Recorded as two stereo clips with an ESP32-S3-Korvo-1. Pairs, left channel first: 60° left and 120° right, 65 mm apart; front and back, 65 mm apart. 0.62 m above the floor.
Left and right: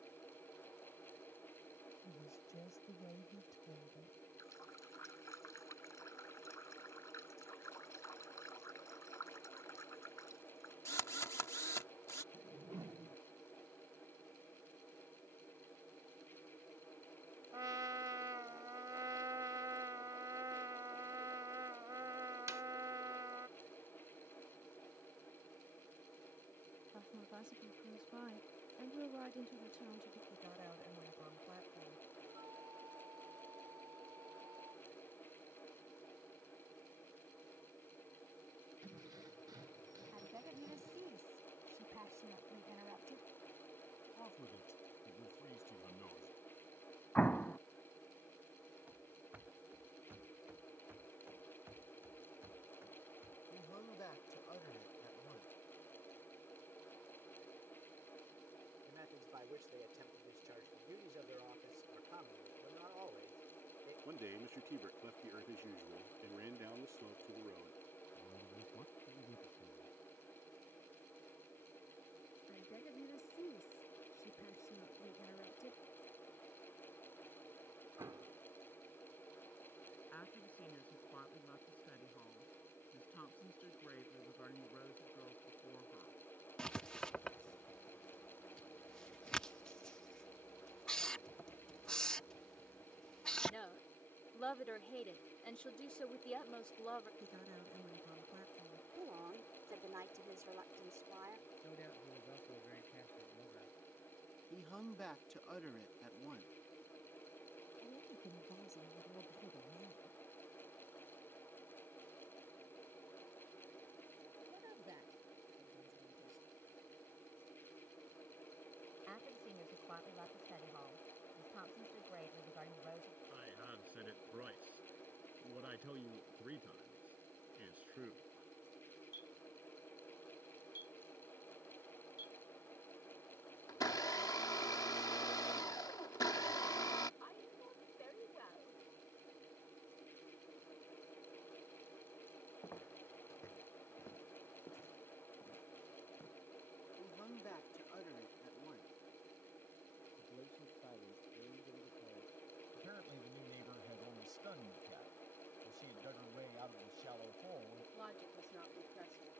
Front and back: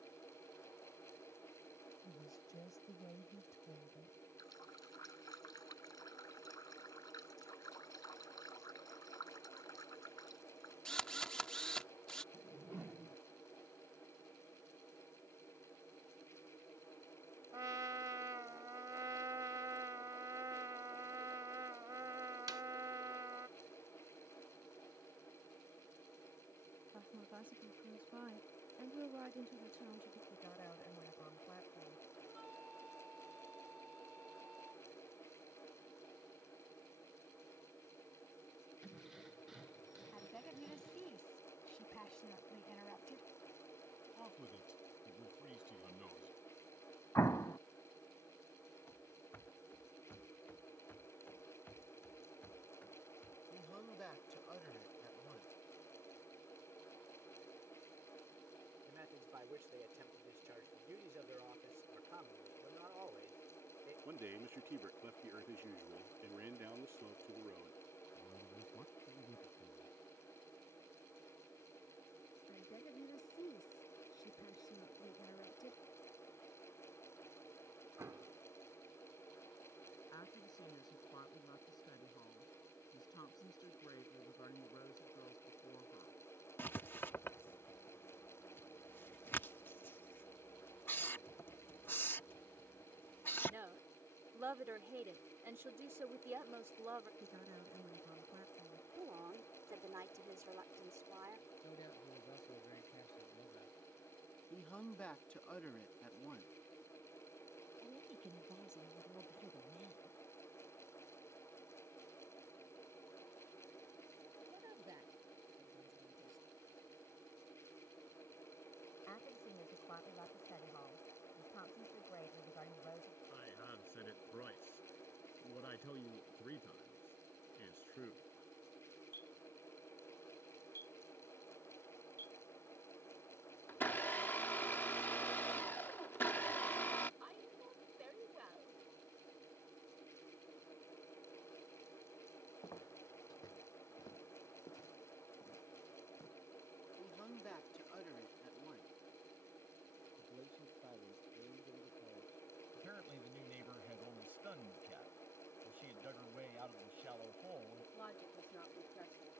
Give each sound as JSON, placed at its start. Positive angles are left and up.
{"t": 2.0, "sound": "a woman speaking", "azimuth_deg": 15}
{"t": 4.4, "sound": "a running tap", "azimuth_deg": 20}
{"t": 10.8, "sound": "a drill", "azimuth_deg": 75}
{"t": 12.3, "sound": "a whoosh", "azimuth_deg": -110}
{"t": 17.5, "sound": "a trumpet", "azimuth_deg": -150}
{"t": 22.5, "sound": "a snare drum", "azimuth_deg": -165}
{"t": 26.9, "sound": "a woman speaking", "azimuth_deg": -170}
{"t": 30.3, "sound": "a woman speaking", "azimuth_deg": -65}
{"t": 32.2, "sound": "a flute", "azimuth_deg": -95}
{"t": 38.8, "sound": "keys jangling", "azimuth_deg": -95}
{"t": 40.1, "sound": "a woman speaking", "azimuth_deg": -75}
{"t": 44.1, "sound": "a man speaking", "azimuth_deg": 105}
{"t": 47.1, "sound": "an explosion", "azimuth_deg": 5}
{"t": 48.9, "sound": "running footsteps", "azimuth_deg": -55}
{"t": 53.5, "sound": "a man speaking", "azimuth_deg": 85}
{"t": 58.9, "sound": "a man speaking", "azimuth_deg": -135}
{"t": 64.0, "sound": "a man speaking", "azimuth_deg": -140}
{"t": 68.2, "sound": "a man speaking", "azimuth_deg": 60}
{"t": 72.5, "sound": "a woman speaking", "azimuth_deg": 15}
{"t": 78.0, "sound": "an explosion", "azimuth_deg": -140}
{"t": 80.1, "sound": "a woman speaking", "azimuth_deg": -5}
{"t": 86.6, "sound": "writing", "azimuth_deg": -10}
{"t": 93.5, "sound": "a woman speaking", "azimuth_deg": 130}
{"t": 97.2, "sound": "a woman speaking", "azimuth_deg": -155}
{"t": 99.0, "sound": "a woman speaking", "azimuth_deg": -150}
{"t": 101.6, "sound": "a man speaking", "azimuth_deg": 0}
{"t": 104.5, "sound": "a man speaking", "azimuth_deg": -15}
{"t": 107.8, "sound": "a woman speaking", "azimuth_deg": 100}
{"t": 114.5, "sound": "a woman speaking", "azimuth_deg": -150}
{"t": 119.1, "sound": "a woman speaking", "azimuth_deg": -40}
{"t": 123.3, "sound": "a man speaking", "azimuth_deg": -55}
{"t": 129.1, "sound": "a clink", "azimuth_deg": 55}
{"t": 133.7, "sound": "a blender", "azimuth_deg": 55}
{"t": 137.2, "sound": "a woman speaking", "azimuth_deg": 110}
{"t": 142.6, "sound": "footsteps", "azimuth_deg": 10}
{"t": 147.0, "sound": "a man speaking", "azimuth_deg": 70}
{"t": 150.2, "sound": "a man speaking", "azimuth_deg": 120}
{"t": 152.8, "sound": "a man speaking", "azimuth_deg": -120}
{"t": 157.9, "sound": "a woman speaking", "azimuth_deg": -45}